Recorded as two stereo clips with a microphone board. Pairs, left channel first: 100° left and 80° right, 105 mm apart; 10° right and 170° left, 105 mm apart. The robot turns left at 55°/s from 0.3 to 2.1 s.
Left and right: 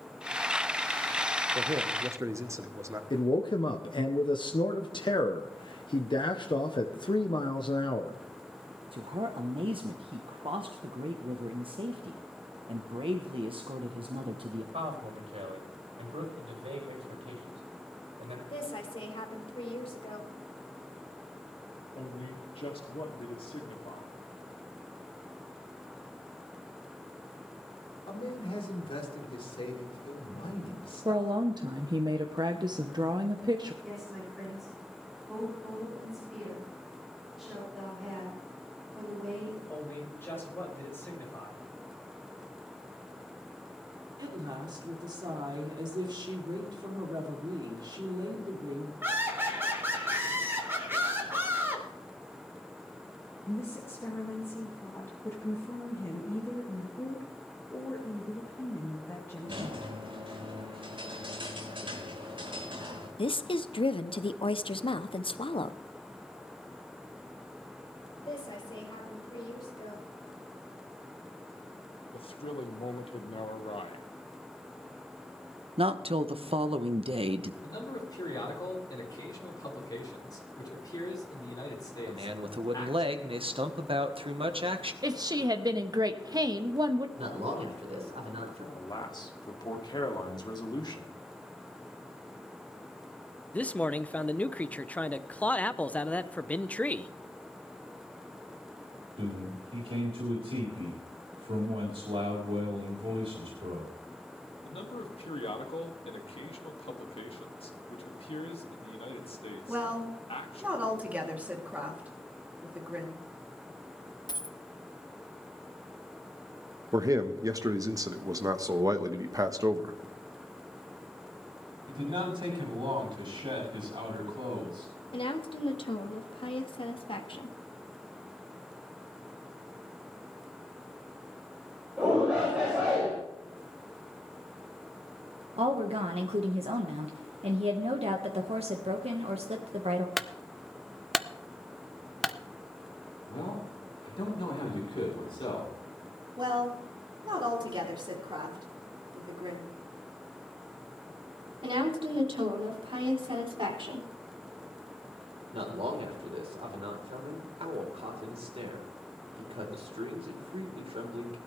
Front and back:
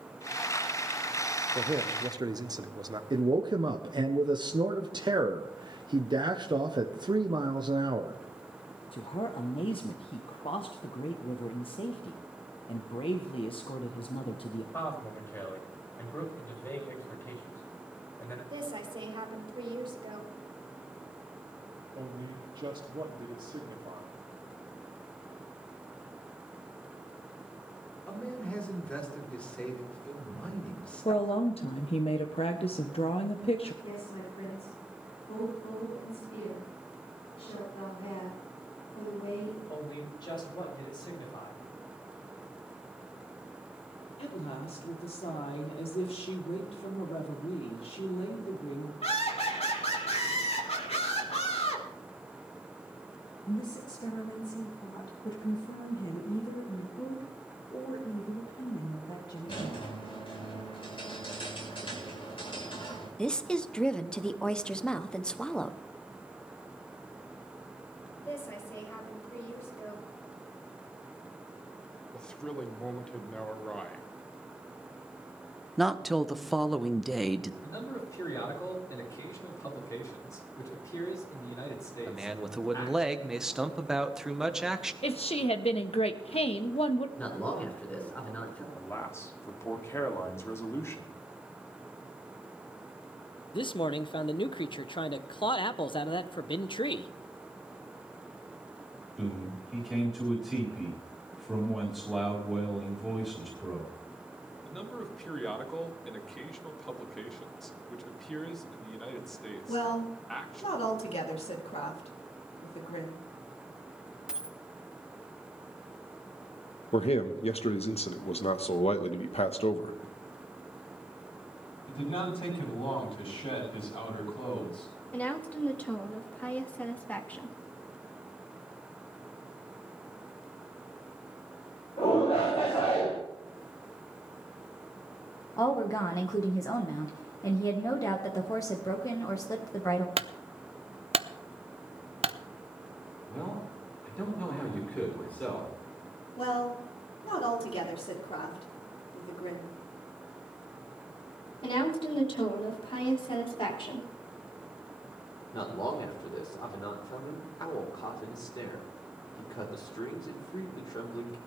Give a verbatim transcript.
Well, here, yesterday's incident was not. It woke him up, and with a snort of terror, he dashed off at three miles an hour. To her amazement, he crossed the great river in safety and bravely escorted his mother to the... Off momentarily, and broke into vague exhortations. And then... This, I say, happened three years ago. Only just what did it signify? A man has invested his savings in mining. For a long time, he made a practice of drawing a picture. Yes, my prince, both bow and spear shalt thou have, for the way... Only just what did it signify? At last, with a sigh, as if she waked from a reverie, she laid the ring... This experiments he thought would confirm him either in the good or evil opinion of that gentleman. This is driven to the oyster's mouth and swallowed. This, I say, happened three years ago. The thrilling moment had now arrived. Not till the following day did a number of periodical and occasional publications, which appears in the United States. A man with a wooden leg may stump about through much action. If she had been in great pain, one would... Not long after this, Avenant fell. Alas, for poor Caroline's resolution. This morning found the new creature trying to claw apples out of that forbidden tree. He came to a teepee, from whence loud wailing voices broke. A number of periodical and occasional publications, which appears in the United States. Well, Action. Not altogether, said Kraft, with a grin. For him, yesterday's incident was not so lightly to be passed over. It did not take him long to shed his outer clothes. Announced in a tone of pious satisfaction. All were gone, including his own mount, and he had no doubt that the horse had broken or slipped the bridle. Well, I don't know how you could myself. Well, not altogether, said Kraft, with a grin. Announced in a tone of pious satisfaction. Not long after this, Avenant found an owl caught in a snare. He cut the strings and freely trembling...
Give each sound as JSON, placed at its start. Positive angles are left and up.
{"t": 1.6, "sound": "a man speaking", "azimuth_deg": -110, "distance_m": 1.0}
{"t": 3.1, "sound": "a man speaking", "azimuth_deg": 130, "distance_m": 0.8}
{"t": 8.9, "sound": "a man speaking", "azimuth_deg": -45, "distance_m": 1.1}
{"t": 14.7, "sound": "a man speaking", "azimuth_deg": -75, "distance_m": 6.0}
{"t": 18.5, "sound": "a woman speaking", "azimuth_deg": 130, "distance_m": 3.5}
{"t": 21.9, "sound": "a man speaking", "azimuth_deg": 125, "distance_m": 2.5}
{"t": 28.1, "sound": "a man speaking", "azimuth_deg": 70, "distance_m": 3.5}
{"t": 31.1, "sound": "a woman speaking", "azimuth_deg": -30, "distance_m": 1.0}
{"t": 33.8, "sound": "a woman speaking", "azimuth_deg": 5, "distance_m": 7.0}
{"t": 39.7, "sound": "a man speaking", "azimuth_deg": 35, "distance_m": 6.5}
{"t": 44.2, "sound": "a woman speaking", "azimuth_deg": -30, "distance_m": 3.0}
{"t": 49.0, "sound": "laughter", "azimuth_deg": -10, "distance_m": 4.0}
{"t": 53.5, "sound": "a woman speaking", "azimuth_deg": 35, "distance_m": 2.0}
{"t": 59.4, "sound": "a squeak", "azimuth_deg": -45, "distance_m": 4.5}
{"t": 63.2, "sound": "a woman speaking", "azimuth_deg": 70, "distance_m": 0.7}
{"t": 68.2, "sound": "a woman speaking", "azimuth_deg": 55, "distance_m": 6.0}
{"t": 72.1, "sound": "a man speaking", "azimuth_deg": 70, "distance_m": 1.3}
{"t": 75.8, "sound": "a woman speaking", "azimuth_deg": -100, "distance_m": 0.9}
{"t": 77.6, "sound": "a man speaking", "azimuth_deg": 50, "distance_m": 5.0}
{"t": 82.1, "sound": "a man speaking", "azimuth_deg": -105, "distance_m": 1.3}
{"t": 85.0, "sound": "a woman speaking", "azimuth_deg": -25, "distance_m": 1.3}
{"t": 87.2, "sound": "a man speaking", "azimuth_deg": -85, "distance_m": 5.0}
{"t": 88.7, "sound": "a man speaking", "azimuth_deg": 55, "distance_m": 2.5}
{"t": 93.5, "sound": "a man speaking", "azimuth_deg": 25, "distance_m": 0.6}
{"t": 99.2, "sound": "a man speaking", "azimuth_deg": -100, "distance_m": 3.5}
{"t": 104.6, "sound": "a man speaking", "azimuth_deg": 75, "distance_m": 2.5}
{"t": 109.7, "sound": "a woman speaking", "azimuth_deg": -5, "distance_m": 3.0}
{"t": 114.3, "sound": "a dropped coin", "azimuth_deg": 95, "distance_m": 0.8}
{"t": 116.9, "sound": "a man speaking", "azimuth_deg": -20, "distance_m": 1.2}
{"t": 121.9, "sound": "a man speaking", "azimuth_deg": -40, "distance_m": 8.5}
{"t": 125.1, "sound": "a woman speaking", "azimuth_deg": 65, "distance_m": 1.7}
{"t": 132.0, "sound": "a shout", "azimuth_deg": 0, "distance_m": 6.0}
{"t": 135.6, "sound": "a woman speaking", "azimuth_deg": -70, "distance_m": 1.5}
{"t": 140.2, "sound": "a clunk", "azimuth_deg": -170, "distance_m": 0.5}
{"t": 143.3, "sound": "a man speaking", "azimuth_deg": 65, "distance_m": 4.0}
{"t": 146.4, "sound": "a woman speaking", "azimuth_deg": -35, "distance_m": 5.0}
{"t": 151.6, "sound": "a woman speaking", "azimuth_deg": -45, "distance_m": 3.5}
{"t": 155.5, "sound": "a man speaking", "azimuth_deg": -60, "distance_m": 4.0}